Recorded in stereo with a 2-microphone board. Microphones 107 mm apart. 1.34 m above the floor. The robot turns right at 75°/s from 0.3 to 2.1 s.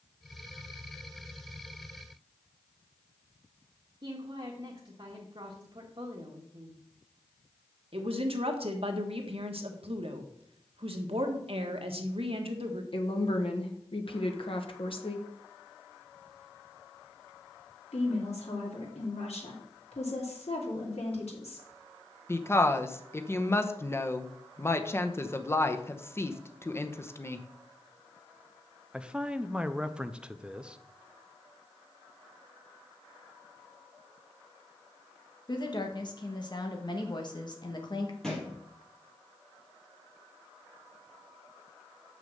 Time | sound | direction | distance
4.0 | a woman speaking | 50° right (ahead or behind) | 1.5 m
7.9 | a woman speaking | 65° right (ahead or behind) | 1.5 m
12.9 | a woman speaking | 55° left (ahead or behind) | 1.2 m
17.9 | a woman speaking | 80° left | 2.5 m
22.3 | a woman speaking | 25° left (ahead or behind) | 0.9 m
28.9 | a man speaking | 10° right (ahead or behind) | 0.6 m
35.5 | a woman speaking | 45° left (ahead or behind) | 1.5 m
38.2 | a thud | 5° left (ahead or behind) | 4.5 m